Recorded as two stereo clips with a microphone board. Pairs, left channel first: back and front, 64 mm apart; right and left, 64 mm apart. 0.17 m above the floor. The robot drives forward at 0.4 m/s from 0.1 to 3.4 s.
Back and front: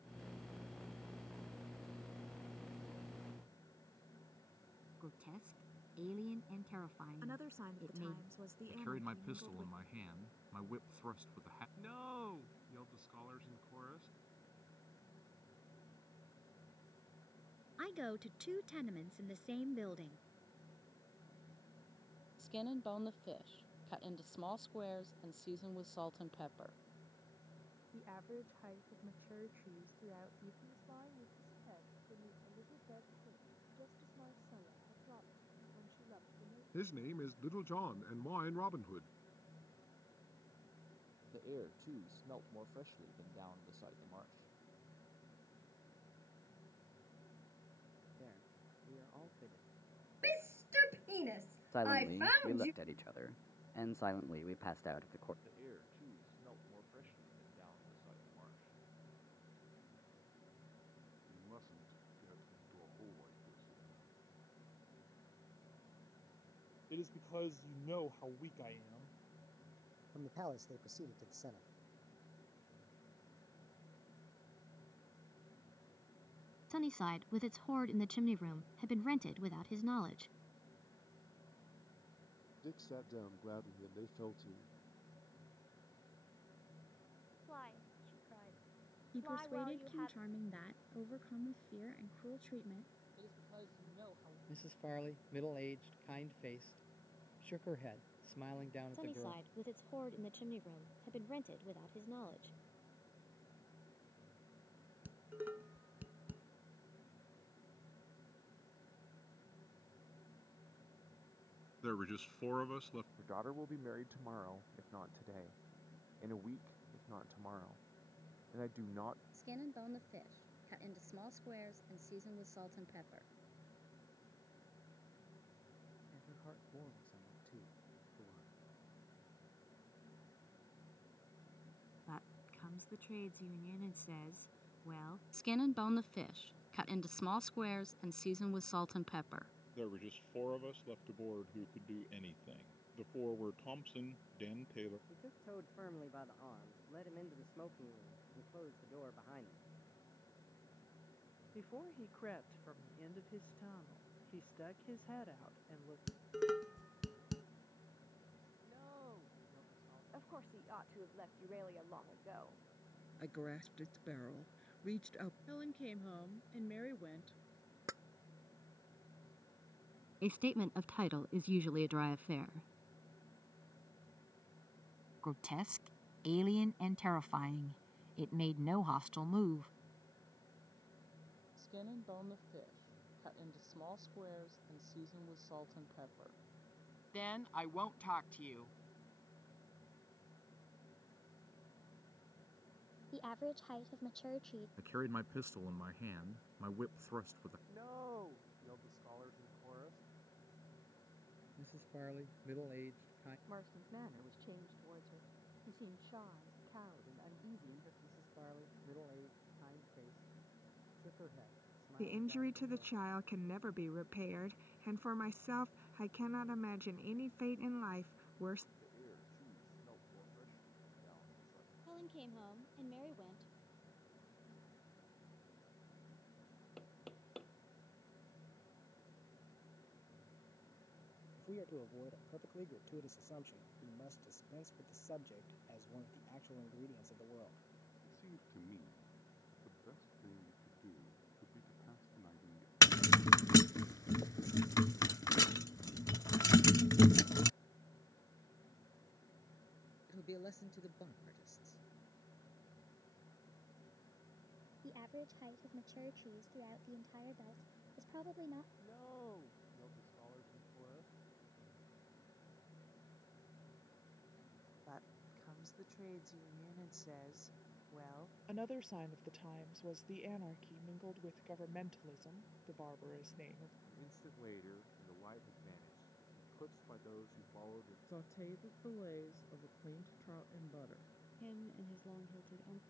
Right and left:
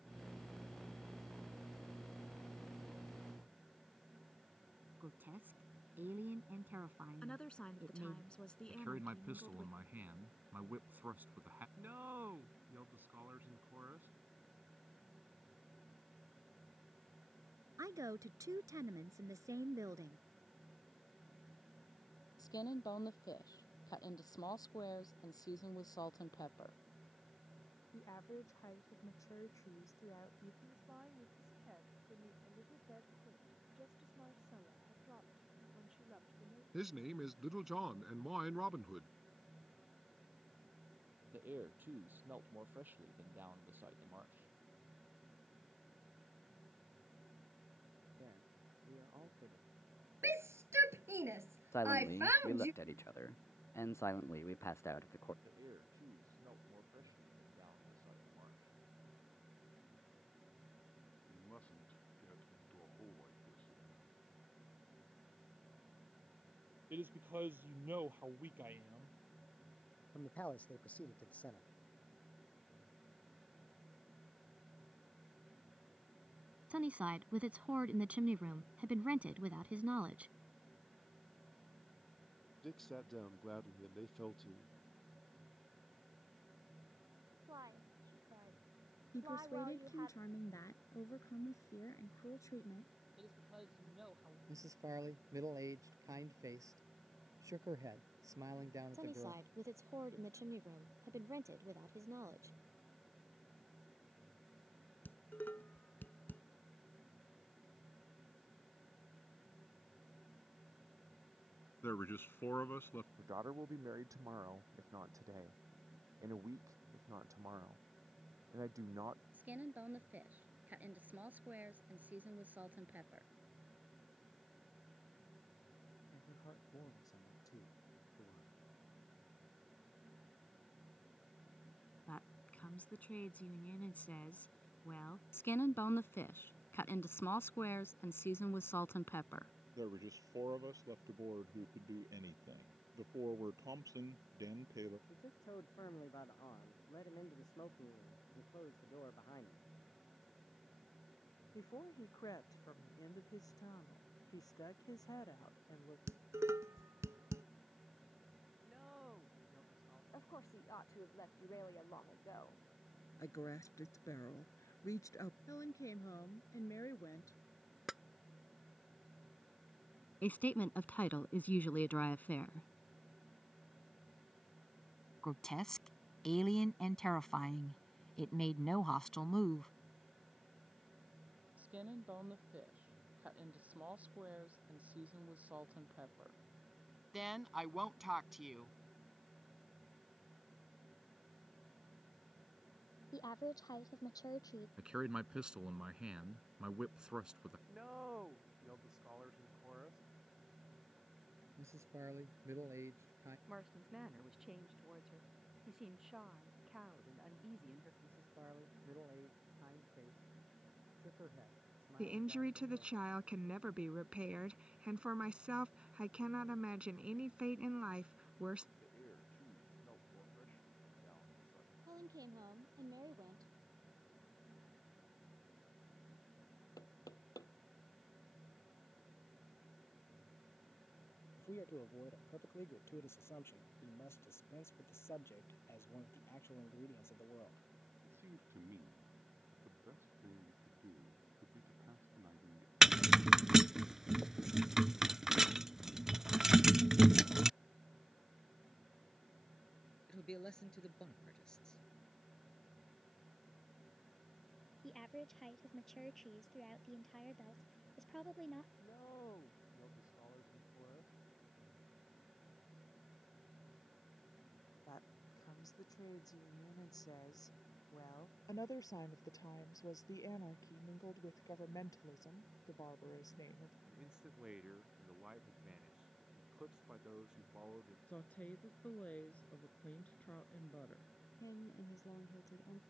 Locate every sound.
5.0 s a woman speaking: 55° left
7.2 s a woman speaking: 25° right
8.7 s a man speaking: 55° left
11.8 s a man speaking: 60° left
17.8 s a woman speaking: 80° left
22.4 s a woman speaking: 95° right
27.9 s a woman speaking: 60° right
30.6 s a woman speaking: 10° left
36.7 s a man speaking: 170° left
41.3 s a man speaking: 30° left
48.2 s a man speaking: 65° left
50.2 s a shout: 45° left
51.7 s a man speaking: 140° right
55.4 s a man speaking: 65° left
61.3 s a man speaking: 25° right
66.9 s a man speaking: 145° left
70.1 s a man speaking: 25° right
76.7 s a woman speaking: 120° left
82.6 s a man speaking: straight behind
87.5 s a woman speaking: 105° left
89.1 s a woman speaking: 105° right
93.2 s a man speaking: 5° left
94.5 s a man speaking: 110° left
98.9 s a woman speaking: 125° left
105.0 s dishes clattering: 50° right
111.8 s a man speaking: 100° right
113.2 s a man speaking: 60° left
119.3 s a woman speaking: 25° left
126.1 s a man speaking: 110° right
132.1 s a woman speaking: 145° right
135.3 s a woman speaking: 105° right
139.8 s a man speaking: 105° left
145.1 s a man speaking: 105° right
151.5 s a woman speaking: 110° right
156.1 s dishes clattering: 90° left
158.6 s a man speaking: straight ahead
160.1 s a woman speaking: 60° right
163.2 s a woman speaking: 105° right
165.5 s a woman speaking: 105° right
167.9 s tapping: straight ahead
170.2 s a woman speaking: 45° right
175.2 s a woman speaking: 30° right
181.6 s a woman speaking: 20° left
187.1 s a woman speaking: 165° left
193.1 s a woman speaking: 100° right
194.8 s a man speaking: 15° left
197.7 s a man speaking: 5° left
201.6 s a man speaking: 55° left
203.5 s a woman speaking: 5° left
208.0 s a man speaking: 30° left
212.0 s a woman speaking: 25° left
218.8 s a man speaking: 160° right
221.9 s a woman speaking: 80° left
226.8 s knocking: 100° right
231.4 s a man speaking: 140° right
238.0 s a man speaking: 140° left
242.8 s a rattle: 170° left
250.1 s a man speaking: 170° right
254.8 s a woman speaking: 10° right
258.8 s a man speaking: 120° right
264.9 s a woman speaking: 85° right
268.5 s a woman speaking: 80° right
273.9 s a man speaking: 165° left
278.1 s a woman speaking: 155° right
281.4 s a woman speaking: 115° right